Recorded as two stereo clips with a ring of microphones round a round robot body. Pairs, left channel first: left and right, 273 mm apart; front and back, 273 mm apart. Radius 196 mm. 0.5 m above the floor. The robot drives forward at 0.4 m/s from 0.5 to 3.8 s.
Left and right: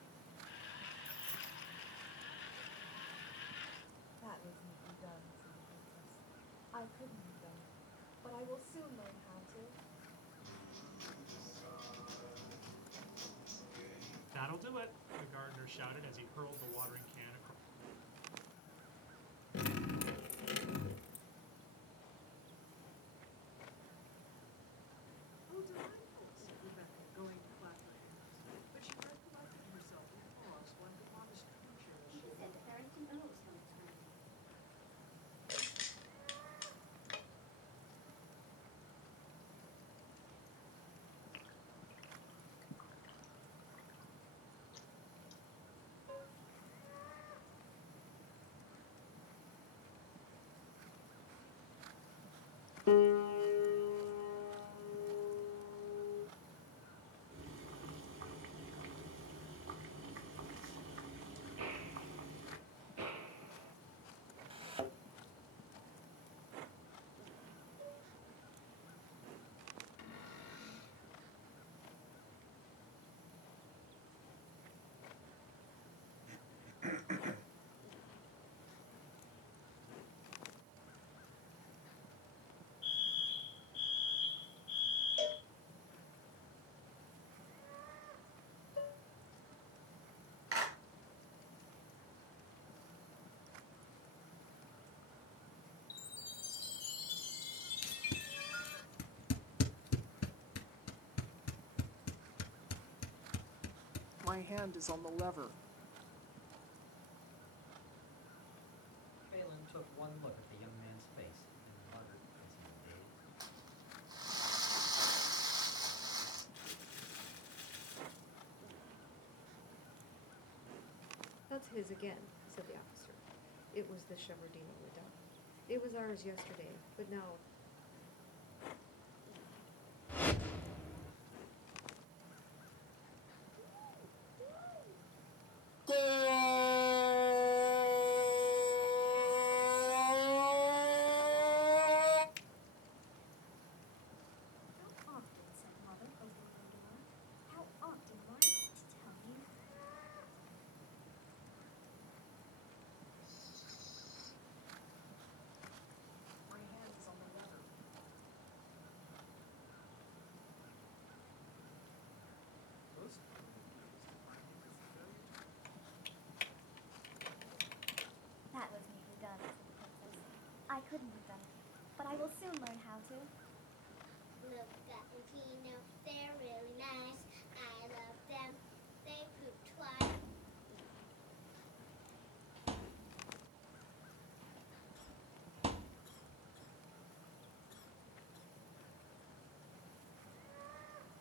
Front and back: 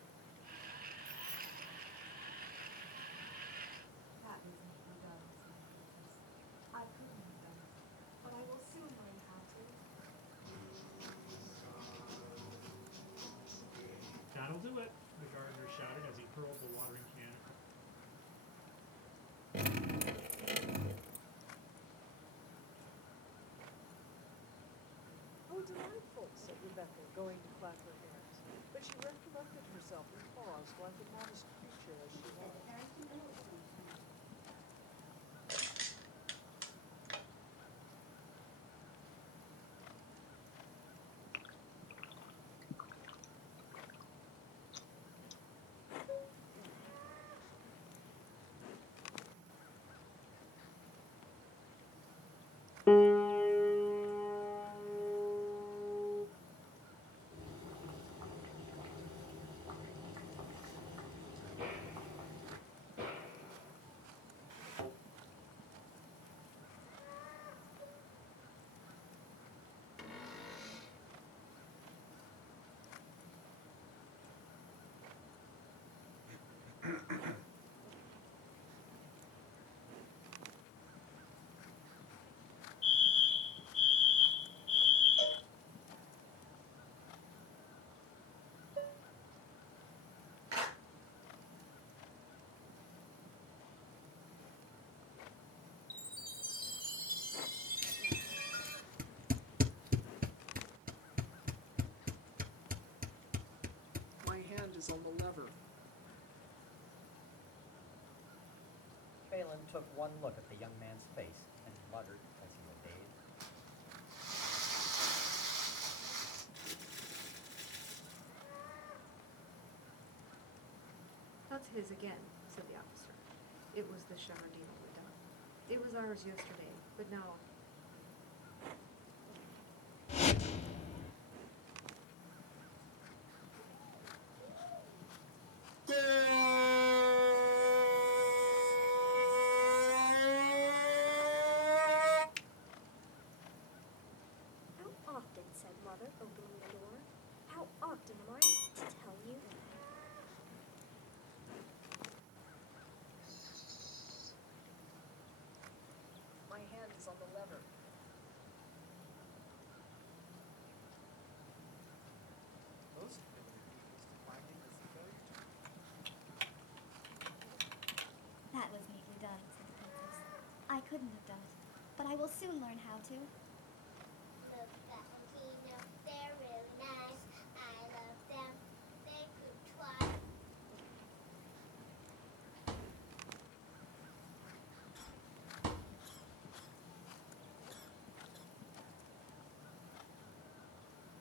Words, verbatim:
That isn't begun, I couldn't have done it, but I will soon learn how to. That'll do it, the gardener shouted as he hurled the watering can across. Oh, delightful, said Rebecca, going to clap her hands. But she recollected herself and paused like a modest creature as she had Harrington Mills sometime. My hand is on the lever. Phelan took one look at the young man's face and muttered as he obeyed. That's his again, said the officer. It was the Shevardino Redoubt. It was ours yesterday, but now... on the lever. Those That was neatly done, said the princess. I couldn't have done it, but I will soon learn how to. Look at the Kino, they're really nice. I love them. They poop twice.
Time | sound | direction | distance
1.1 | keys jangling | 150° right | 5 m
4.2 | a woman speaking | 170° left | 2.5 m
10.4 | a guitar | 135° right | 3 m
14.3 | a man speaking | 115° right | 1.7 m
16.5 | keys jangling | 140° right | 5.5 m
19.5 | dripping | 120° left | 4 m
25.5 | a woman speaking | 105° left | 2.5 m
32.1 | a woman speaking | 155° right | 6 m
35.5 | crushing | 135° left | 1.5 m
41.3 | a gasp | 50° left | 1.3 m
46.1 | dishes clattering | 90° right | 0.9 m
52.9 | a piano | 85° left | 0.7 m
57.3 | boiling | 110° right | 1.7 m
61.6 | a gunshot | 120° right | 6 m
64.5 | a thud | 160° right | 1.7 m
67.8 | dishes clattering | 130° right | 7 m
70.0 | a cupboard door | 90° left | 2 m
76.3 | throat clearing | 155° right | 1.9 m
82.8 | a fire alarm | 60° left | 2.5 m
85.2 | a cowbell | 150° right | 3.5 m
88.8 | dishes clattering | 120° left | 1.2 m
90.5 | a clap | 125° right | 6.5 m
95.9 | a chime | 120° left | 3 m
97.8 | tape being pulled | 120° left | 1.6 m
104.2 | a woman speaking | 165° right | 0.8 m
109.3 | a man speaking | 80° left | 2.5 m
113.4 | crumpling | 165° right | 2 m
116.5 | crumpling | 130° left | 3.5 m
121.5 | a woman speaking | 150° left | 1.8 m
126.4 | dishes clattering | 165° left | 3.5 m
130.1 | a whoosh | 15° left | 0.7 m
133.6 | a bird | 130° right | 1.2 m
135.9 | a shout | 160° left | 1.4 m
142.3 | a finger snap | 85° left | 0.7 m
144.8 | a woman speaking | 90° left | 2 m
148.4 | a chime | 55° right | 0.6 m
153.2 | a rattle | 125° left | 2 m
156.5 | a woman speaking | 95° left | 2.5 m
162.9 | a man speaking | 120° left | 2.5 m
165.7 | typing on a keyboard | 150° left | 1.6 m
168.5 | a woman speaking | 15° right | 0.8 m
174.4 | singing | 145° right | 6.5 m
180.0 | a thud | 160° right | 1.2 m
184.9 | a cough | 90° left | 1.8 m